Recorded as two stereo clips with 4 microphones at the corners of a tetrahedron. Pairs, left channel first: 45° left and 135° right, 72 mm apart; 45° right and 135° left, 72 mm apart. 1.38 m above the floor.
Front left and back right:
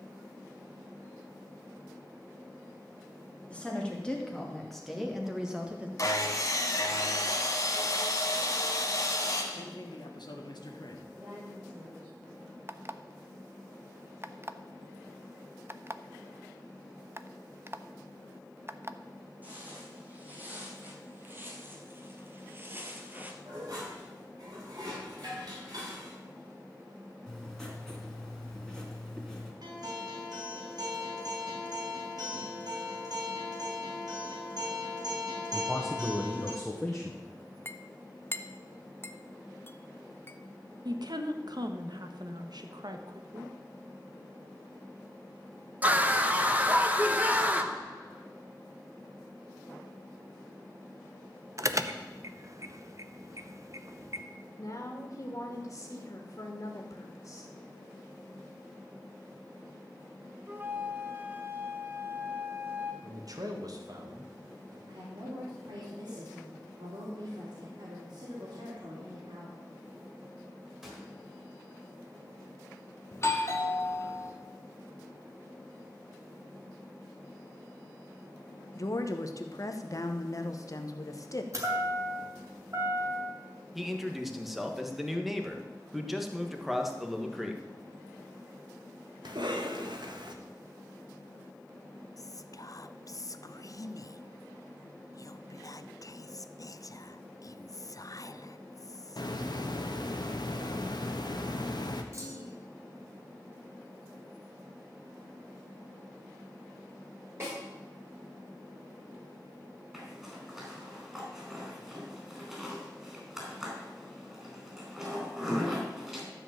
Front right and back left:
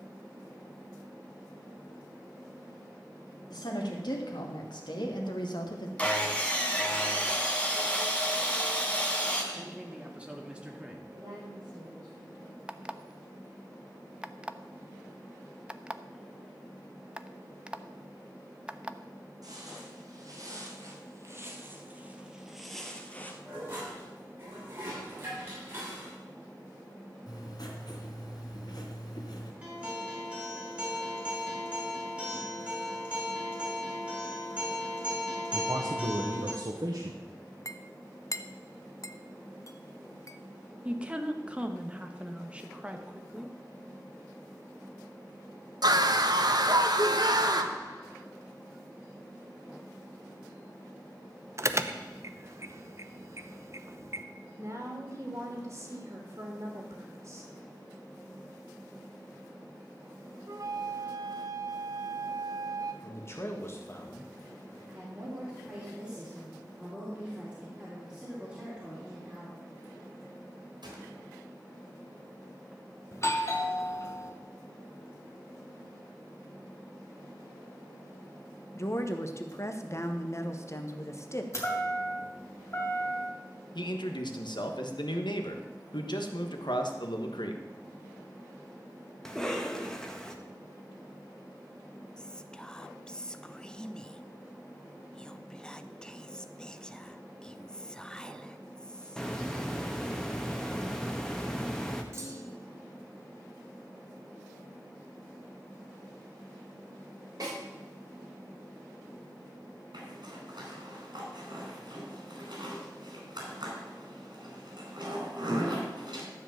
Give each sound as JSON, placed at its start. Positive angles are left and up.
{"t": 3.5, "sound": "a woman speaking", "azimuth_deg": -25, "distance_m": 2.5}
{"t": 6.0, "sound": "sawing", "azimuth_deg": 25, "distance_m": 1.8}
{"t": 9.5, "sound": "a man speaking", "azimuth_deg": 60, "distance_m": 1.7}
{"t": 11.1, "sound": "a woman speaking", "azimuth_deg": 165, "distance_m": 6.5}
{"t": 12.7, "sound": "an alarm clock", "azimuth_deg": -155, "distance_m": 0.5}
{"t": 19.4, "sound": "footsteps", "azimuth_deg": 160, "distance_m": 3.5}
{"t": 23.4, "sound": "dishes clattering", "azimuth_deg": -170, "distance_m": 6.5}
{"t": 27.3, "sound": "writing", "azimuth_deg": -35, "distance_m": 3.0}
{"t": 29.6, "sound": "a guitar", "azimuth_deg": -155, "distance_m": 4.0}
{"t": 35.5, "sound": "a man speaking", "azimuth_deg": 130, "distance_m": 1.3}
{"t": 37.6, "sound": "a clink", "azimuth_deg": -5, "distance_m": 0.6}
{"t": 40.9, "sound": "a woman speaking", "azimuth_deg": -150, "distance_m": 1.1}
{"t": 45.8, "sound": "a scream", "azimuth_deg": 160, "distance_m": 1.1}
{"t": 51.6, "sound": "an alarm", "azimuth_deg": -175, "distance_m": 0.7}
{"t": 54.6, "sound": "a woman speaking", "azimuth_deg": 90, "distance_m": 1.8}
{"t": 60.5, "sound": "a flute", "azimuth_deg": 165, "distance_m": 1.0}
{"t": 63.0, "sound": "a man speaking", "azimuth_deg": -100, "distance_m": 1.7}
{"t": 64.9, "sound": "a woman speaking", "azimuth_deg": -150, "distance_m": 3.5}
{"t": 70.8, "sound": "a gunshot", "azimuth_deg": 145, "distance_m": 4.0}
{"t": 73.1, "sound": "a doorbell", "azimuth_deg": 0, "distance_m": 1.4}
{"t": 78.8, "sound": "a woman speaking", "azimuth_deg": 5, "distance_m": 1.1}
{"t": 81.5, "sound": "a chime", "azimuth_deg": -90, "distance_m": 2.5}
{"t": 83.8, "sound": "a man speaking", "azimuth_deg": -45, "distance_m": 1.4}
{"t": 89.2, "sound": "a cough", "azimuth_deg": -125, "distance_m": 1.7}
{"t": 92.2, "sound": "whispering", "azimuth_deg": 30, "distance_m": 0.5}
{"t": 99.2, "sound": "a hiss", "azimuth_deg": 35, "distance_m": 1.2}
{"t": 102.1, "sound": "a clunk", "azimuth_deg": -175, "distance_m": 2.0}
{"t": 107.4, "sound": "a snare drum", "azimuth_deg": 170, "distance_m": 5.5}
{"t": 109.9, "sound": "a zipper", "azimuth_deg": 145, "distance_m": 4.0}